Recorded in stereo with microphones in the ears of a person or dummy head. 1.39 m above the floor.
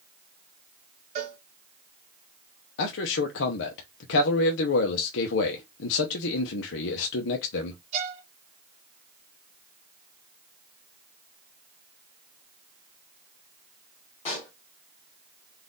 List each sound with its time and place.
1.1 s a cowbell: 40° right (ahead or behind), 1.1 m
2.8 s a man speaking: 65° left (ahead or behind), 0.8 m
7.9 s a violin: 40° right (ahead or behind), 1.6 m
14.2 s a pop: 30° left (ahead or behind), 1.4 m